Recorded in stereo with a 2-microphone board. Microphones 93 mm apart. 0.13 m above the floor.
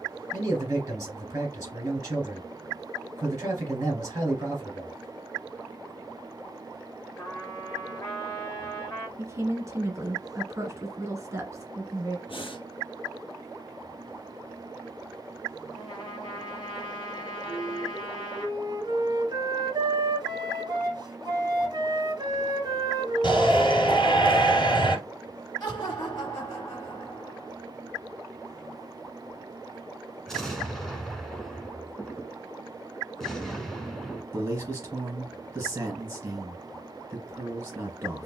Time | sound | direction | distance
0.3 | a man speaking | 35° right (ahead or behind) | 2 m
7.2 | a trumpet | 35° left (ahead or behind) | 2.5 m
9.2 | a woman speaking | 30° right (ahead or behind) | 1.5 m
12.3 | breathing | 70° left (ahead or behind) | 1.0 m
15.7 | a trumpet | 45° left (ahead or behind) | 3 m
17.5 | a flute | 45° right (ahead or behind) | 1.0 m
23.2 | a shout | 55° left (ahead or behind) | 2.5 m
25.6 | laughter | 35° left (ahead or behind) | 2.5 m
30.3 | an explosion | 5° left (ahead or behind) | 1.0 m
34.3 | a man speaking | 25° right (ahead or behind) | 1.8 m